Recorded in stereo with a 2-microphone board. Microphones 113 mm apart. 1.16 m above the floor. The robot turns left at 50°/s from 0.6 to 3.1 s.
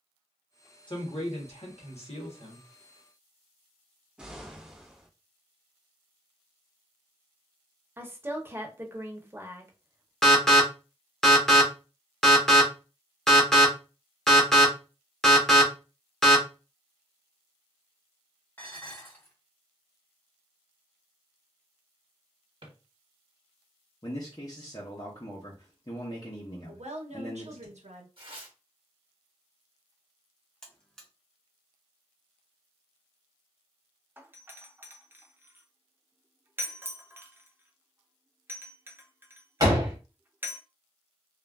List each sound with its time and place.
0.9 s a man speaking: 135° left, 1.2 m; by 2.7 s 45° left, 1.2 m
4.2 s an explosion: 10° right (ahead or behind), 1.0 m
8.0 s a woman speaking: 20° right (ahead or behind), 0.8 m
10.2 s an alarm: 5° left (ahead or behind), 0.9 m
18.6 s dishes clattering: 20° left (ahead or behind), 1.5 m
22.6 s a drawer: 50° right (ahead or behind), 1.1 m
24.0 s a man speaking: 35° left (ahead or behind), 0.7 m
26.7 s a woman speaking: 85° right, 0.9 m
28.2 s tearing paper: 50° right (ahead or behind), 1.1 m
30.6 s a buzzer: 5° left (ahead or behind), 0.7 m
34.2 s a doorbell: 15° right (ahead or behind), 0.5 m
39.6 s a door slam: 35° right (ahead or behind), 1.5 m